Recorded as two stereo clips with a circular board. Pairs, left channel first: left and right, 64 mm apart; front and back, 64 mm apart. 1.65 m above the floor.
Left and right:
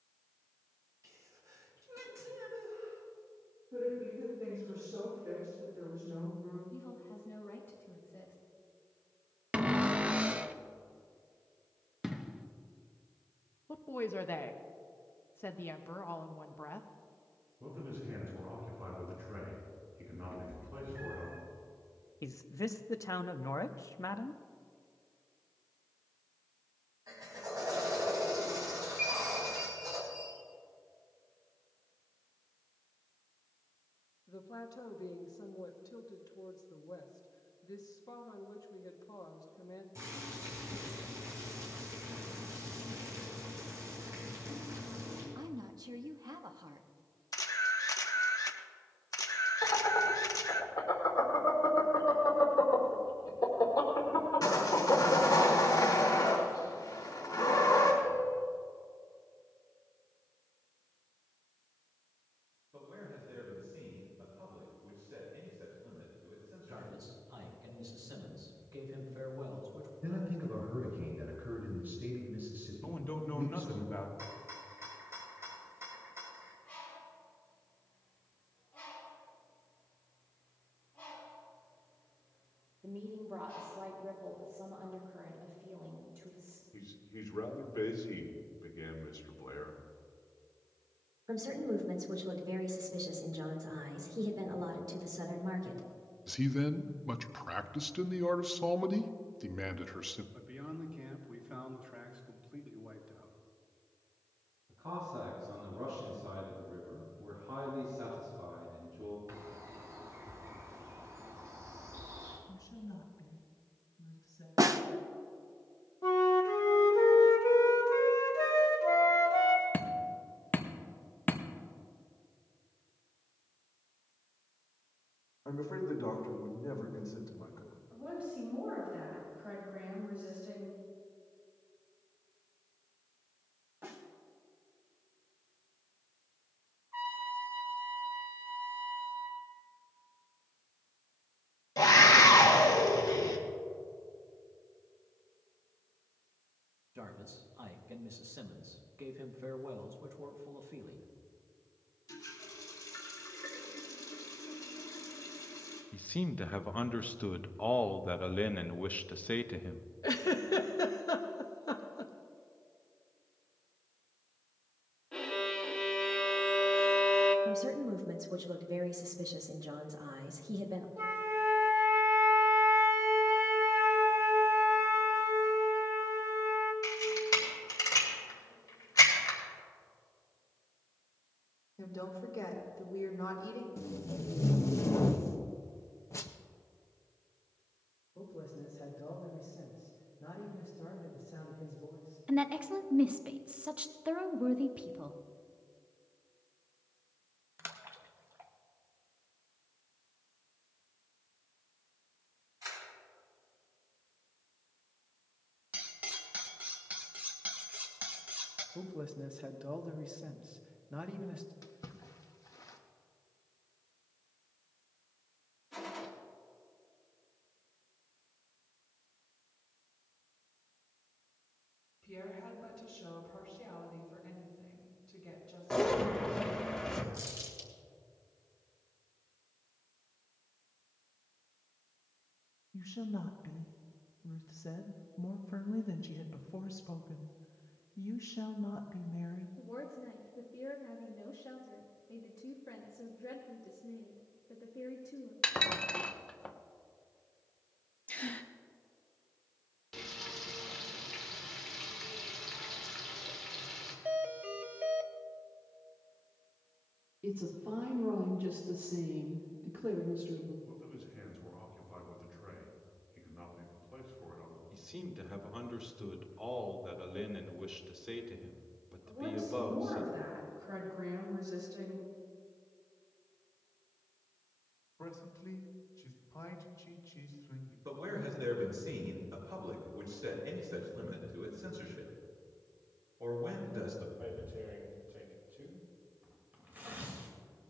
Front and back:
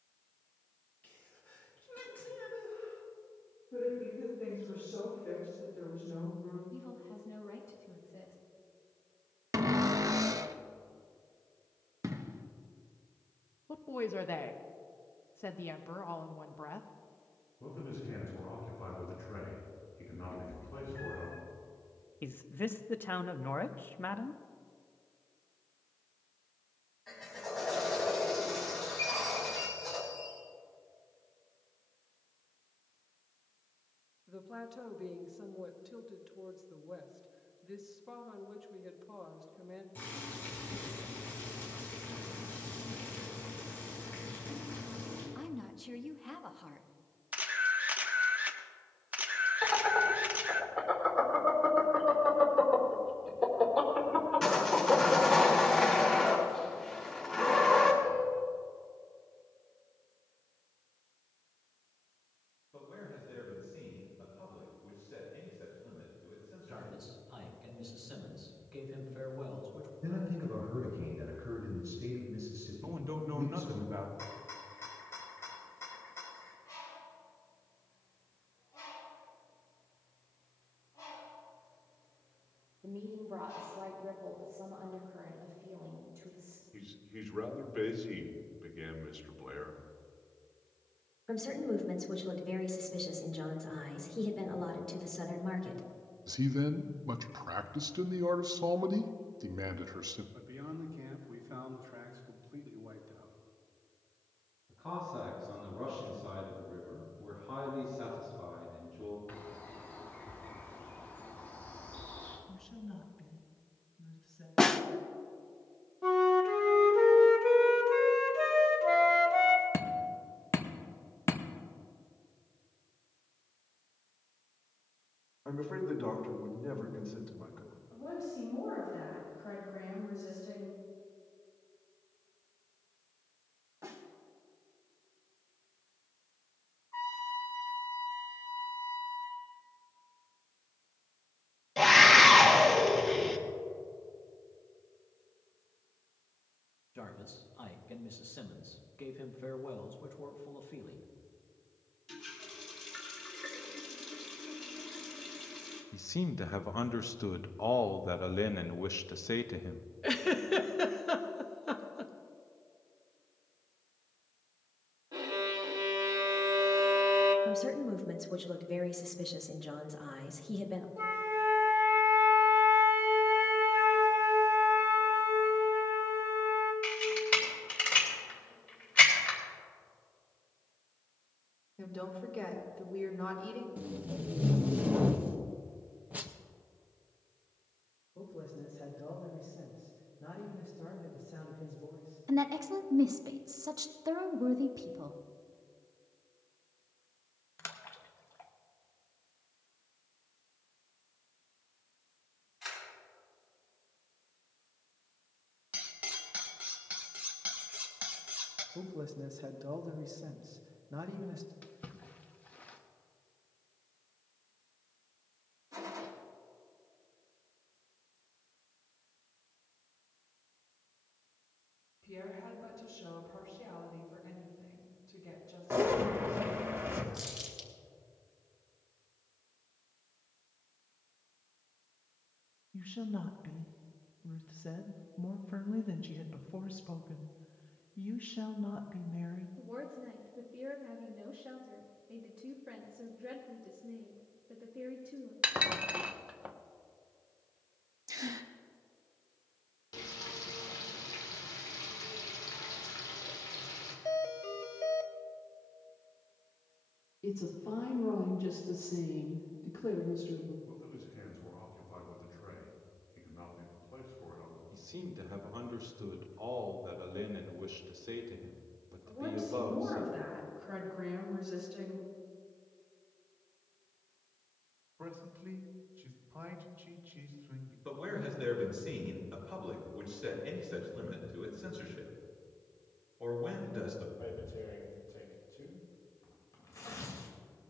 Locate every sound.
1.0 s a sneeze: 60° right, 4.5 m
3.7 s a woman speaking: 55° right, 4 m
6.7 s a woman speaking: 35° left, 3.5 m
9.5 s a cupboard door: 160° right, 0.5 m
12.0 s an explosion: 170° right, 0.8 m
13.7 s a woman speaking: 45° left, 0.7 m
17.6 s a man speaking: 40° right, 4 m
20.3 s a cat meowing: 40° right, 2 m
22.2 s a man speaking: 60° left, 0.6 m
27.1 s a drill: 85° right, 4.5 m
29.0 s a chime: 15° right, 4.5 m
34.3 s a woman speaking: 95° left, 1.3 m
40.0 s boiling: 55° right, 4.5 m
45.4 s a woman speaking: 90° right, 0.8 m
47.3 s a camera shutter: 115° left, 0.8 m
49.6 s laughter: 95° left, 1.7 m
54.4 s sawing: 85° left, 4 m
58.0 s a piano: 60° left, 3.5 m
62.7 s a man speaking: 45° right, 3.5 m
66.7 s a man speaking: 95° right, 5.5 m
70.0 s a man speaking: 140° right, 3.5 m
72.8 s a man speaking: 145° left, 1.4 m
74.2 s a rattle: 45° right, 4.5 m
76.7 s a bird: 25° left, 4.5 m
82.8 s a woman speaking: 140° right, 1.7 m
86.7 s a man speaking: 95° left, 1.4 m
91.3 s a woman speaking: 80° right, 2.5 m
96.3 s a man speaking: 175° right, 0.6 m
100.3 s a man speaking: 160° right, 1.7 m
104.7 s a man speaking: 85° right, 4.5 m
109.3 s a bird: 60° right, 2.0 m
112.5 s a woman speaking: 80° left, 5 m
114.6 s a snare drum: 80° right, 0.6 m
116.0 s a flute: 90° left, 1.6 m
119.7 s hammering: 35° left, 0.7 m
125.5 s a man speaking: 75° left, 2.5 m
127.9 s a woman speaking: 20° right, 4.5 m
133.8 s a snare drum: 140° right, 1.7 m
136.9 s a trumpet: 40° right, 3 m
141.8 s a scream: 90° left, 1.4 m
146.9 s a man speaking: 50° right, 1.4 m
152.1 s a running tap: 85° left, 2.5 m
155.9 s a man speaking: 30° left, 0.6 m
160.0 s a giggle: 85° left, 0.7 m
165.1 s a violin: 170° left, 1.2 m
167.4 s a woman speaking: 85° right, 1.3 m
171.0 s a flute: 125° right, 2.5 m
176.8 s a camera shutter: 70° left, 3 m
181.8 s a woman speaking: 70° left, 2.5 m
183.8 s tape being pulled: 120° left, 0.7 m
188.2 s a man speaking: 45° left, 2.5 m
192.3 s a woman speaking: 160° right, 0.8 m
197.6 s a splash: 45° right, 0.8 m
202.6 s a camera shutter: 95° right, 4.5 m
205.7 s cutlery clinking: 135° right, 1.0 m
208.8 s a man speaking: 165° right, 1.2 m
211.6 s a splash: 65° left, 0.8 m
215.7 s a gunshot: 175° right, 1.6 m
222.0 s a woman speaking: 15° left, 5 m
225.7 s a zipper: 170° left, 1.4 m
227.1 s crumpling: 100° right, 1.9 m
232.7 s a woman speaking: 65° left, 0.7 m
239.6 s a woman speaking: 115° left, 1.4 m
245.4 s dishes clattering: 145° left, 0.7 m
248.1 s a gasp: 155° left, 0.7 m
249.9 s frying: 5° left, 2 m
254.1 s a doorbell: 25° right, 0.9 m
257.2 s a woman speaking: 35° right, 1.3 m
260.6 s a man speaking: 10° right, 4 m
264.7 s a man speaking: 170° right, 1.6 m
269.1 s a woman speaking: 100° right, 4 m
275.0 s a man speaking: 125° left, 1.6 m
277.9 s a man speaking: 105° right, 3.5 m
284.2 s tearing paper: 30° right, 3 m